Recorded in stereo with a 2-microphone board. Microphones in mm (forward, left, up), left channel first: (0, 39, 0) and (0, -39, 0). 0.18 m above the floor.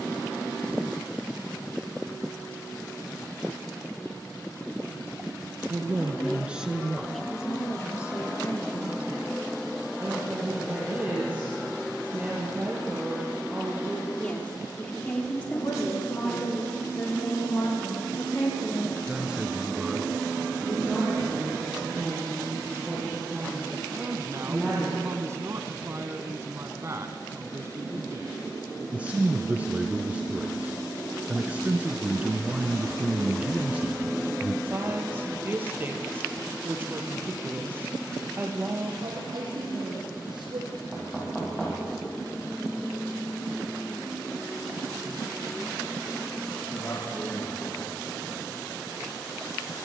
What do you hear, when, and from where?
5.7 s a man speaking: 30° right (ahead or behind), 2.5 m; by 7.2 s 10° left (ahead or behind), 2.5 m
7.3 s a woman speaking: 35° left (ahead or behind), 4 m
10.0 s a woman speaking: 20° right (ahead or behind), 4.5 m
14.2 s a woman speaking: 20° left (ahead or behind), 4 m
15.5 s a woman speaking: 40° left (ahead or behind), 8 m
19.1 s a man speaking: 10° right (ahead or behind), 1.9 m
20.6 s a woman speaking: 5° right (ahead or behind), 8.5 m
23.9 s a man speaking: 35° right (ahead or behind), 1.4 m
28.9 s a man speaking: 15° right (ahead or behind), 1.7 m
34.6 s a woman speaking: 25° right (ahead or behind), 3.5 m
39.0 s a woman speaking: 70° right (ahead or behind), 6.5 m
40.9 s knocking: 5° left (ahead or behind), 10 m
46.7 s a man speaking: 50° left (ahead or behind), 5.5 m